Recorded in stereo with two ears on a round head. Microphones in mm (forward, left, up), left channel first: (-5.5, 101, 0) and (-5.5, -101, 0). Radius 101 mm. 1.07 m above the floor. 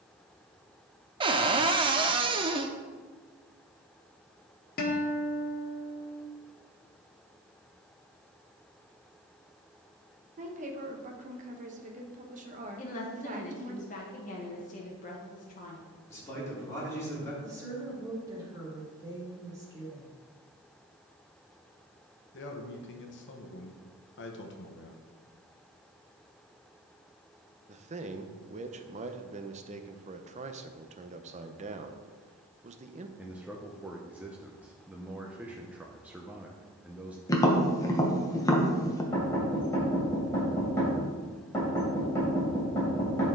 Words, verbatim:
Plain paper or buckram covers if a good publisher are. In less than a minute, he was back again in a state of breathless triumph. Despite the prodigies of the server looked at her with vague misgiving. They are meeting in saloon. I don't know where. The thing, which might have been mistaken for a tricycle turned upside down, was the in, in the struggle for existence. The more efficient tribes survived, and those.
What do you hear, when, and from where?
1.2 s a cupboard door: 25° right (ahead or behind), 0.6 m
4.8 s a guitar: 40° left (ahead or behind), 0.9 m
10.4 s a woman speaking: 35° right (ahead or behind), 1.1 m
12.8 s a woman speaking: 35° left (ahead or behind), 1.1 m
16.1 s a man speaking: 15° left (ahead or behind), 3.5 m
17.4 s a woman speaking: 15° right (ahead or behind), 2.5 m
22.3 s a man speaking: 55° left (ahead or behind), 1.0 m
27.7 s a man speaking: 30° right (ahead or behind), 0.6 m
33.2 s a man speaking: 5° right (ahead or behind), 0.6 m
37.3 s tapping: 15° left (ahead or behind), 1.0 m
39.1 s knocking: 15° left (ahead or behind), 3.5 m